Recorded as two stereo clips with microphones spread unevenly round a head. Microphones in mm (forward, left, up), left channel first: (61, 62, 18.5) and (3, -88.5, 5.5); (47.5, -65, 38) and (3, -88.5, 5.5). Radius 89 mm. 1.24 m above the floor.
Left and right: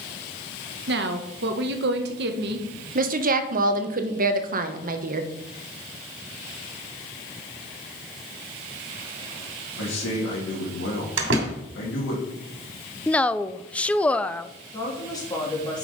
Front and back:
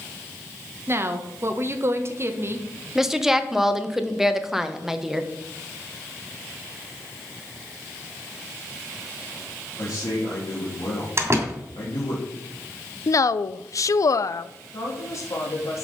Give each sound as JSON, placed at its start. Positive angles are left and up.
{"t": 0.9, "sound": "a woman speaking", "azimuth_deg": -135, "distance_m": 1.2}
{"t": 3.0, "sound": "a woman speaking", "azimuth_deg": -80, "distance_m": 1.1}
{"t": 9.8, "sound": "a man speaking", "azimuth_deg": 75, "distance_m": 2.5}
{"t": 11.2, "sound": "a door slam", "azimuth_deg": -110, "distance_m": 2.5}
{"t": 13.1, "sound": "a woman speaking", "azimuth_deg": -15, "distance_m": 0.5}
{"t": 14.7, "sound": "a woman speaking", "azimuth_deg": 0, "distance_m": 2.5}